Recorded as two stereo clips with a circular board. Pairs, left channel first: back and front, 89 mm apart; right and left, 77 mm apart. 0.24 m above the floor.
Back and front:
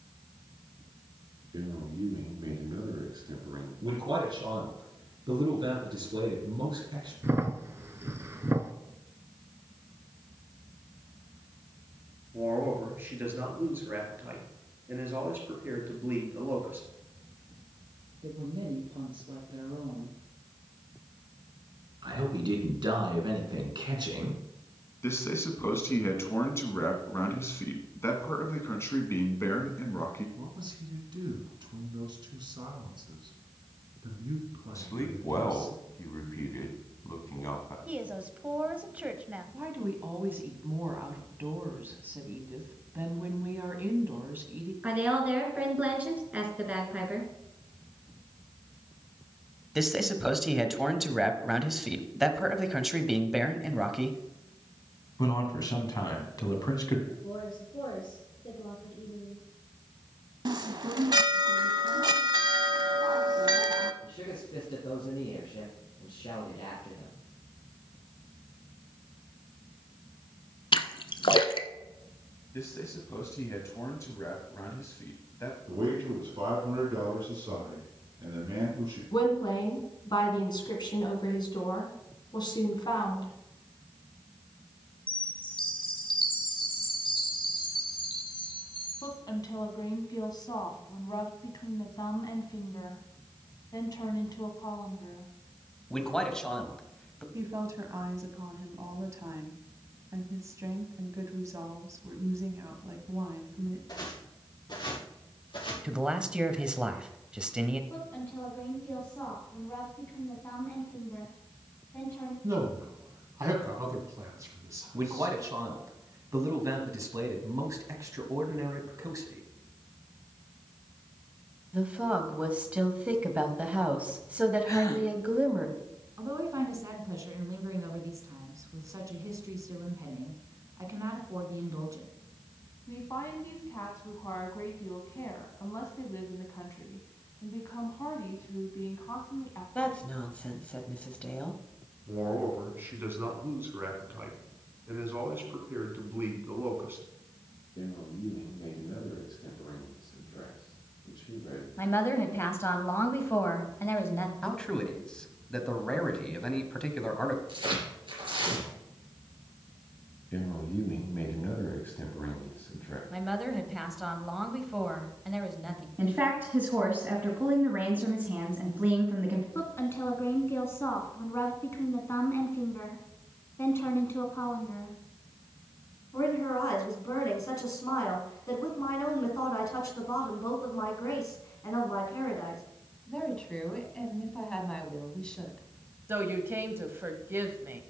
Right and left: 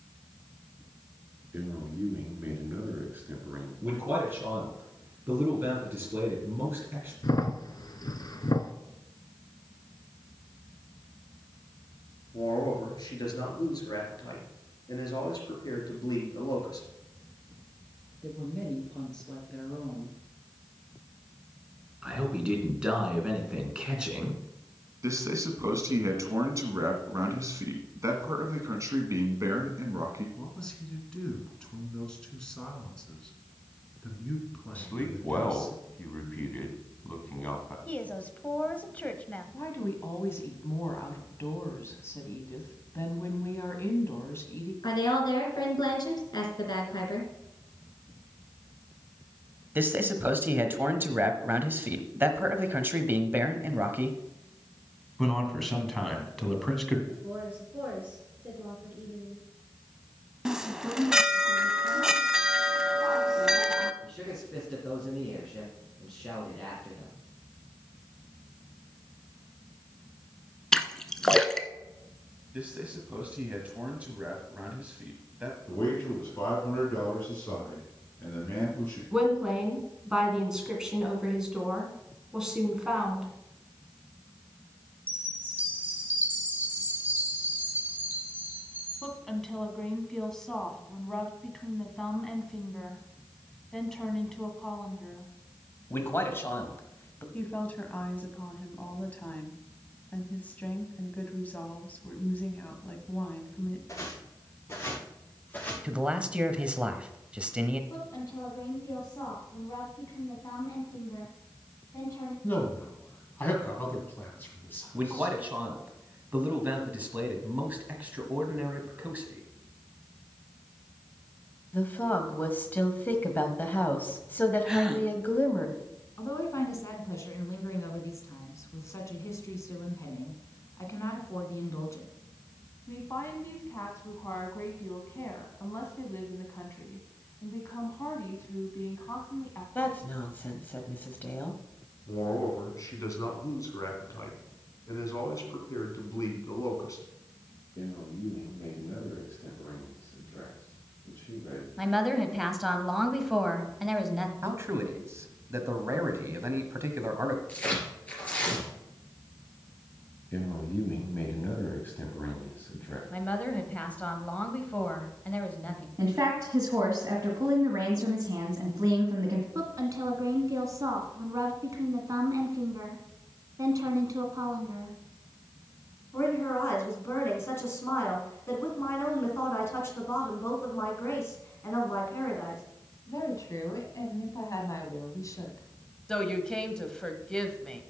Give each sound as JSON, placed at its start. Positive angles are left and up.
{"t": 1.5, "sound": "a man speaking", "azimuth_deg": 25, "distance_m": 3.0}
{"t": 3.8, "sound": "a man speaking", "azimuth_deg": 30, "distance_m": 4.0}
{"t": 7.2, "sound": "a crack", "azimuth_deg": -60, "distance_m": 0.6}
{"t": 12.3, "sound": "a man speaking", "azimuth_deg": -65, "distance_m": 3.5}
{"t": 18.2, "sound": "a woman speaking", "azimuth_deg": -10, "distance_m": 3.5}
{"t": 22.0, "sound": "a man speaking", "azimuth_deg": 10, "distance_m": 3.0}
{"t": 25.0, "sound": "a man speaking", "azimuth_deg": 125, "distance_m": 1.8}
{"t": 30.4, "sound": "a man speaking", "azimuth_deg": -10, "distance_m": 3.0}
{"t": 34.8, "sound": "a man speaking", "azimuth_deg": -150, "distance_m": 1.7}
{"t": 37.9, "sound": "a woman speaking", "azimuth_deg": -50, "distance_m": 1.0}
{"t": 39.5, "sound": "a woman speaking", "azimuth_deg": -55, "distance_m": 1.8}
{"t": 44.8, "sound": "a woman speaking", "azimuth_deg": -70, "distance_m": 3.0}
{"t": 49.8, "sound": "a man speaking", "azimuth_deg": 85, "distance_m": 1.0}
{"t": 55.2, "sound": "a man speaking", "azimuth_deg": -175, "distance_m": 2.0}
{"t": 57.1, "sound": "a woman speaking", "azimuth_deg": 155, "distance_m": 3.5}
{"t": 60.5, "sound": "a chime", "azimuth_deg": 10, "distance_m": 0.6}
{"t": 64.0, "sound": "a man speaking", "azimuth_deg": -175, "distance_m": 2.5}
{"t": 70.7, "sound": "a splash", "azimuth_deg": -170, "distance_m": 0.7}
{"t": 72.5, "sound": "a man speaking", "azimuth_deg": 150, "distance_m": 1.4}
{"t": 75.7, "sound": "a man speaking", "azimuth_deg": -35, "distance_m": 3.5}
{"t": 79.1, "sound": "a woman speaking", "azimuth_deg": 170, "distance_m": 2.5}
{"t": 85.1, "sound": "a chime", "azimuth_deg": 155, "distance_m": 5.0}
{"t": 89.0, "sound": "a woman speaking", "azimuth_deg": -170, "distance_m": 1.8}
{"t": 95.9, "sound": "a man speaking", "azimuth_deg": -105, "distance_m": 1.4}
{"t": 97.3, "sound": "a woman speaking", "azimuth_deg": -30, "distance_m": 1.5}
{"t": 103.9, "sound": "footsteps", "azimuth_deg": -140, "distance_m": 4.0}
{"t": 105.8, "sound": "a man speaking", "azimuth_deg": 55, "distance_m": 0.9}
{"t": 107.9, "sound": "a woman speaking", "azimuth_deg": -125, "distance_m": 2.5}
{"t": 112.4, "sound": "a man speaking", "azimuth_deg": -35, "distance_m": 2.0}
{"t": 114.9, "sound": "a man speaking", "azimuth_deg": 30, "distance_m": 1.4}
{"t": 121.7, "sound": "a woman speaking", "azimuth_deg": -55, "distance_m": 1.4}
{"t": 124.7, "sound": "a gasp", "azimuth_deg": 165, "distance_m": 0.9}
{"t": 126.2, "sound": "a woman speaking", "azimuth_deg": -45, "distance_m": 2.0}
{"t": 132.9, "sound": "a woman speaking", "azimuth_deg": -135, "distance_m": 1.5}
{"t": 139.8, "sound": "a woman speaking", "azimuth_deg": -125, "distance_m": 1.0}
{"t": 142.1, "sound": "a man speaking", "azimuth_deg": -60, "distance_m": 3.0}
{"t": 147.8, "sound": "a man speaking", "azimuth_deg": -145, "distance_m": 4.5}
{"t": 151.8, "sound": "a woman speaking", "azimuth_deg": 175, "distance_m": 1.2}
{"t": 154.4, "sound": "a man speaking", "azimuth_deg": 110, "distance_m": 1.2}
{"t": 157.5, "sound": "tearing paper", "azimuth_deg": -20, "distance_m": 3.0}
{"t": 160.3, "sound": "a man speaking", "azimuth_deg": -130, "distance_m": 1.3}
{"t": 163.1, "sound": "a woman speaking", "azimuth_deg": -85, "distance_m": 1.2}
{"t": 166.0, "sound": "a woman speaking", "azimuth_deg": 55, "distance_m": 2.0}
{"t": 169.6, "sound": "a woman speaking", "azimuth_deg": 125, "distance_m": 2.0}
{"t": 176.1, "sound": "a woman speaking", "azimuth_deg": -140, "distance_m": 2.5}
{"t": 183.1, "sound": "a woman speaking", "azimuth_deg": -105, "distance_m": 1.9}
{"t": 186.1, "sound": "a woman speaking", "azimuth_deg": -20, "distance_m": 1.2}